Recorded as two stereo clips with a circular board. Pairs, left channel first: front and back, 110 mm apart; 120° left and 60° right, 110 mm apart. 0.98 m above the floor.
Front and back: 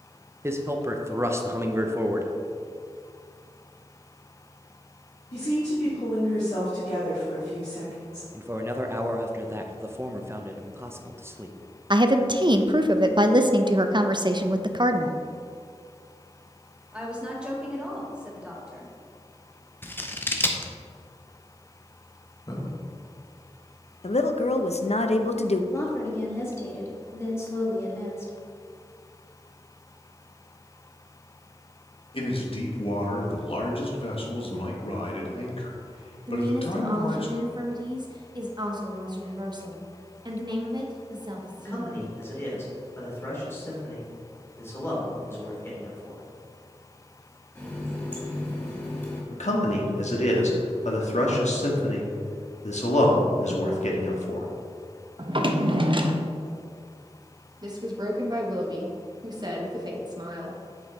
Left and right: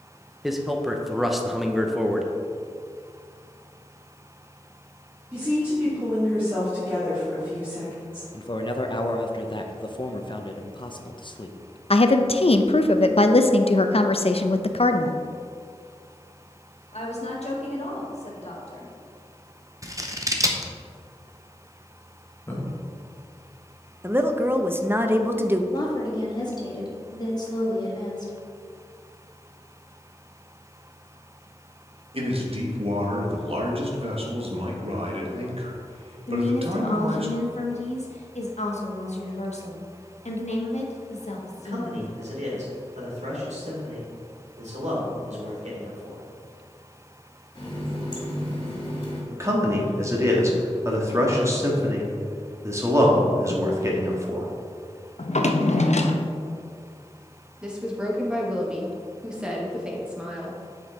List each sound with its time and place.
0.4 s a man speaking: 145° right, 0.7 m
5.3 s a woman speaking: 10° left, 2.5 m
8.3 s a man speaking: 125° left, 0.7 m
11.9 s a woman speaking: 140° left, 0.5 m
16.9 s a woman speaking: 100° left, 1.7 m
19.8 s scissors: 50° right, 0.7 m
22.5 s a man speaking: 55° left, 1.4 m
24.0 s a woman speaking: 10° left, 0.6 m
25.7 s a woman speaking: 70° left, 1.6 m
32.1 s a man speaking: 30° right, 1.3 m
36.3 s a woman speaking: 130° left, 1.2 m
41.6 s a man speaking: 70° right, 2.5 m
47.5 s a running tap: 70° left, 2 m
49.3 s a man speaking: 5° left, 1.4 m
55.2 s a drawer: 135° left, 0.5 m
57.6 s a woman speaking: 140° right, 1.1 m